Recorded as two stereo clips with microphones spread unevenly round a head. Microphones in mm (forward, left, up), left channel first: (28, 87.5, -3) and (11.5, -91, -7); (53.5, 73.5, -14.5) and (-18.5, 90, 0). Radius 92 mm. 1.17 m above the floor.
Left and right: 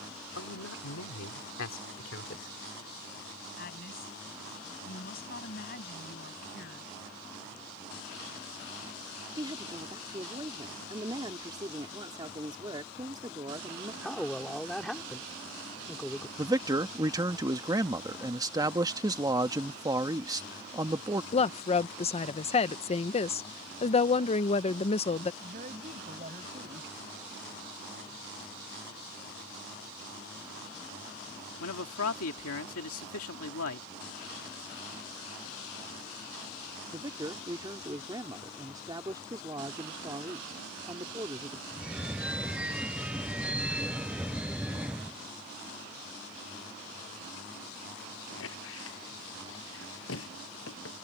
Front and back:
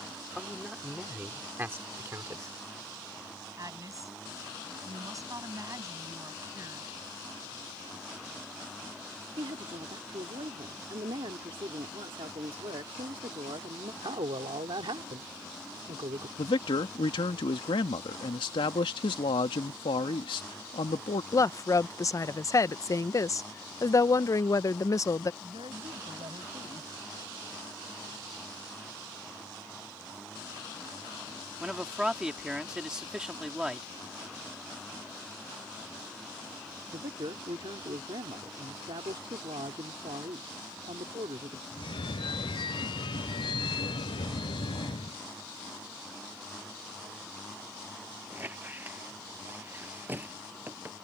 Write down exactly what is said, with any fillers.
Are you not Mary? Asked the Countess. Agnes, you must not imagine you are cured. He had to go back to avoid him, and the man, perceiving at once how things were, closed the door and looked. How will all that happen? Uncle Wiggle. The victor returned to his grandmother and established his lodge in the Far East, on the border. Bluff rubbed the side of his head at saying this, as though wondering whether the missile that... When of a frothy appearance, it is sufficiently light. The victor returned to his grandmother and established his lodge in the Far East, on the borders of the...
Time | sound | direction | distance
0.4 | a man speaking | 80° left | ?
3.6 | a woman speaking | 130° left | ?
9.4 | a woman speaking | 165° right | ?
14.0 | a man speaking | 170° left | ?
16.4 | a man speaking | 25° right | ?
21.3 | a woman speaking | 25° left | ?
25.4 | a man speaking | 150° right | ?
31.6 | a man speaking | 85° left | ?
36.9 | a man speaking | 165° right | ?
41.7 | a phone ringing | 10° right | ?
48.3 | a squeak | 105° left | ?